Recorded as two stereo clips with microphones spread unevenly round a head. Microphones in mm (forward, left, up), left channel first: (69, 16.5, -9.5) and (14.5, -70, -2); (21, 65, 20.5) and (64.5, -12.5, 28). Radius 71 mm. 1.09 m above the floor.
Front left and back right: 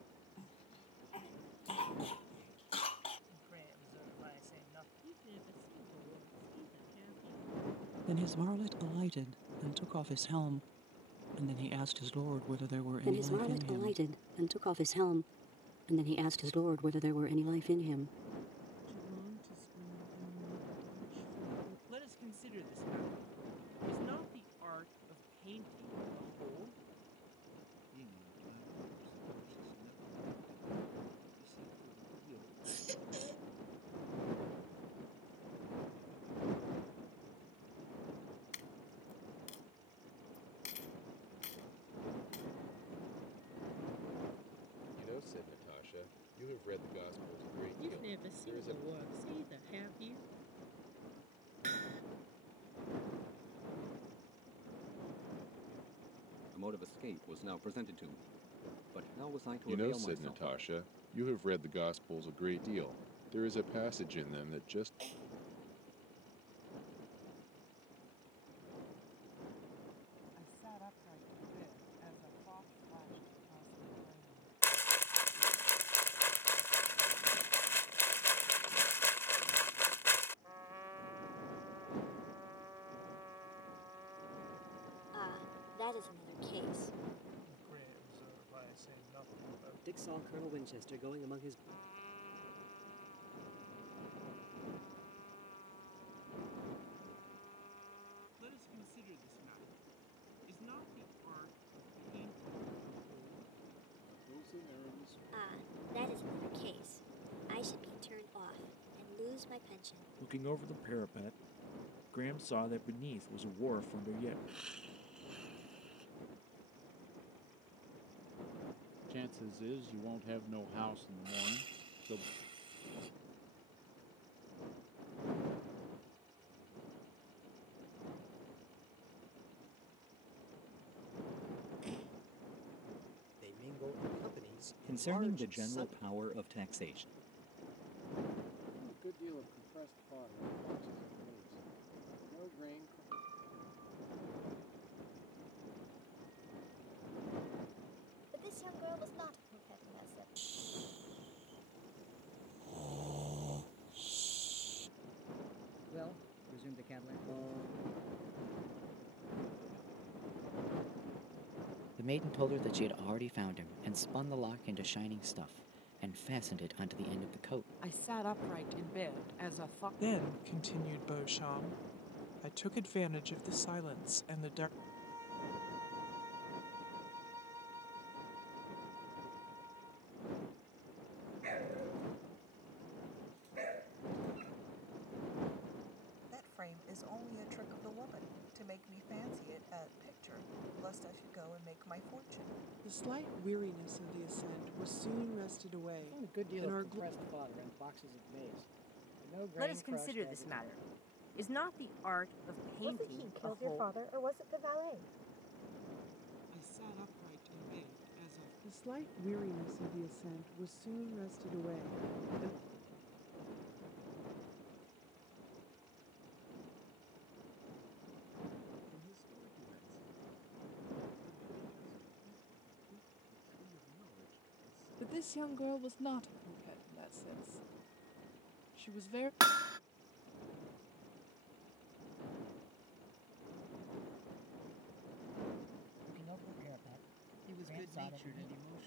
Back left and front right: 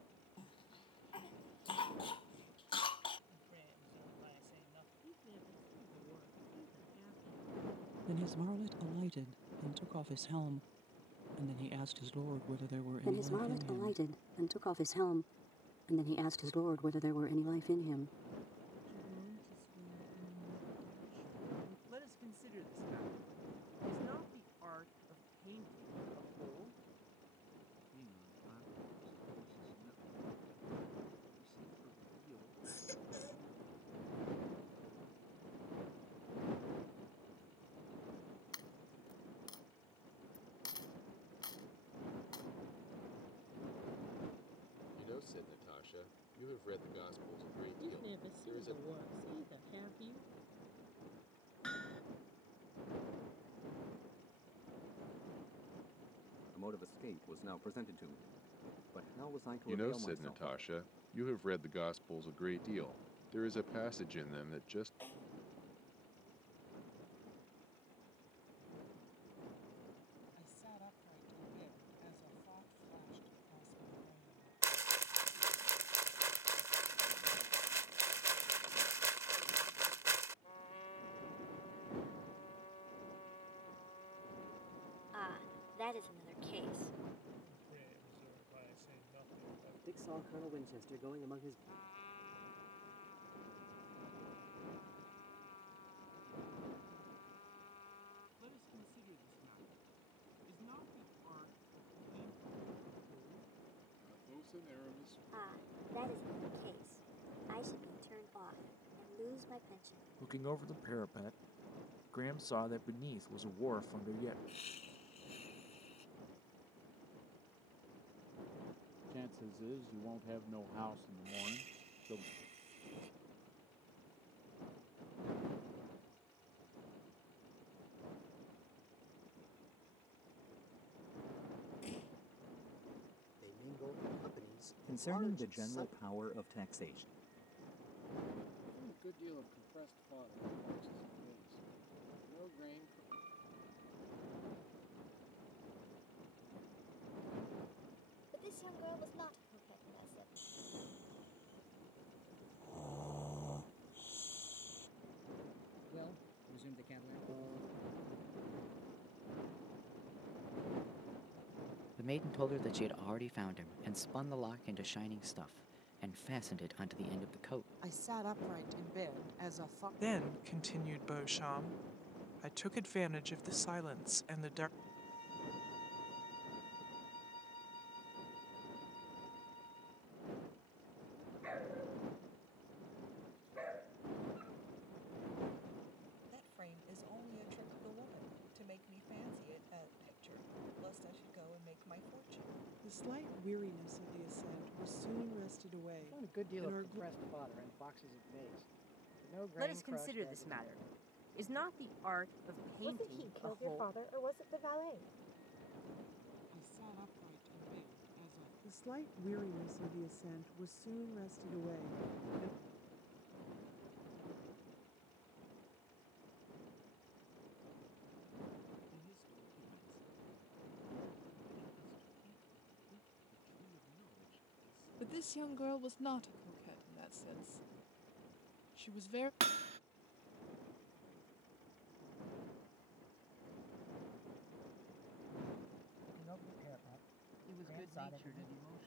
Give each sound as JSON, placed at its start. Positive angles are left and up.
{"t": 0.4, "sound": "a cough", "azimuth_deg": 105}
{"t": 3.3, "sound": "a woman speaking", "azimuth_deg": -60}
{"t": 5.0, "sound": "a woman speaking", "azimuth_deg": -160}
{"t": 8.1, "sound": "a woman speaking", "azimuth_deg": -95}
{"t": 13.1, "sound": "a woman speaking", "azimuth_deg": -175}
{"t": 18.9, "sound": "a woman speaking", "azimuth_deg": -100}
{"t": 21.9, "sound": "a man speaking", "azimuth_deg": -120}
{"t": 27.9, "sound": "a man speaking", "azimuth_deg": -155}
{"t": 32.6, "sound": "a baby crying", "azimuth_deg": -165}
{"t": 38.5, "sound": "a dropped coin", "azimuth_deg": 75}
{"t": 45.0, "sound": "a man speaking", "azimuth_deg": 100}
{"t": 47.8, "sound": "a woman speaking", "azimuth_deg": -120}
{"t": 51.6, "sound": "hammering", "azimuth_deg": -155}
{"t": 56.5, "sound": "a man speaking", "azimuth_deg": -175}
{"t": 59.7, "sound": "a man speaking", "azimuth_deg": -160}
{"t": 65.0, "sound": "a snare drum", "azimuth_deg": -165}
{"t": 70.3, "sound": "a woman speaking", "azimuth_deg": 140}
{"t": 74.6, "sound": "a rattle", "azimuth_deg": -10}
{"t": 80.4, "sound": "a trumpet", "azimuth_deg": 165}
{"t": 85.1, "sound": "a woman speaking", "azimuth_deg": 15}
{"t": 87.5, "sound": "a woman speaking", "azimuth_deg": -80}
{"t": 89.8, "sound": "a man speaking", "azimuth_deg": -130}
{"t": 91.7, "sound": "a trumpet", "azimuth_deg": 110}
{"t": 98.4, "sound": "a man speaking", "azimuth_deg": -115}
{"t": 104.0, "sound": "a man speaking", "azimuth_deg": 35}
{"t": 105.3, "sound": "a woman speaking", "azimuth_deg": -130}
{"t": 110.2, "sound": "a man speaking", "azimuth_deg": 75}
{"t": 114.5, "sound": "laughter", "azimuth_deg": 155}
{"t": 119.1, "sound": "a man speaking", "azimuth_deg": -130}
{"t": 121.2, "sound": "laughter", "azimuth_deg": -90}
{"t": 131.8, "sound": "a door slam", "azimuth_deg": 155}
{"t": 133.4, "sound": "a man speaking", "azimuth_deg": -175}
{"t": 134.9, "sound": "a man speaking", "azimuth_deg": -170}
{"t": 138.7, "sound": "a man speaking", "azimuth_deg": 115}
{"t": 143.1, "sound": "a piano", "azimuth_deg": -95}
{"t": 148.3, "sound": "a woman speaking", "azimuth_deg": 175}
{"t": 150.4, "sound": "snoring", "azimuth_deg": -165}
{"t": 155.9, "sound": "a man speaking", "azimuth_deg": 145}
{"t": 157.3, "sound": "a piano", "azimuth_deg": -25}
{"t": 162.0, "sound": "a man speaking", "azimuth_deg": -150}
{"t": 167.8, "sound": "a woman speaking", "azimuth_deg": -10}
{"t": 170.0, "sound": "a woman speaking", "azimuth_deg": 35}
{"t": 174.8, "sound": "a violin", "azimuth_deg": 165}
{"t": 181.4, "sound": "a dog barking", "azimuth_deg": -140}
{"t": 186.3, "sound": "a woman speaking", "azimuth_deg": -65}
{"t": 192.8, "sound": "a woman speaking", "azimuth_deg": -85}
{"t": 196.0, "sound": "a man speaking", "azimuth_deg": -165}
{"t": 199.6, "sound": "a man speaking", "azimuth_deg": -5}
{"t": 202.8, "sound": "a woman speaking", "azimuth_deg": 175}
{"t": 206.5, "sound": "a woman speaking", "azimuth_deg": -110}
{"t": 208.6, "sound": "a woman speaking", "azimuth_deg": 145}
{"t": 218.9, "sound": "a man speaking", "azimuth_deg": 170}
{"t": 225.0, "sound": "a woman speaking", "azimuth_deg": 115}
{"t": 229.4, "sound": "hammering", "azimuth_deg": -70}
{"t": 236.1, "sound": "a man speaking", "azimuth_deg": -170}
{"t": 237.5, "sound": "a man speaking", "azimuth_deg": -140}